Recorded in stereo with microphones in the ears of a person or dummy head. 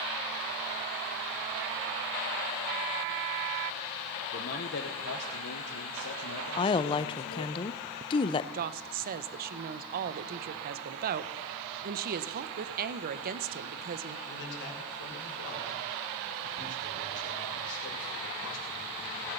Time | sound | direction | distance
4.3 | a man speaking | 40° left (ahead or behind) | 0.9 m
6.6 | a woman speaking | 30° left (ahead or behind) | 0.5 m
8.5 | a woman speaking | 50° right (ahead or behind) | 0.7 m
14.3 | a man speaking | 65° left (ahead or behind) | 4 m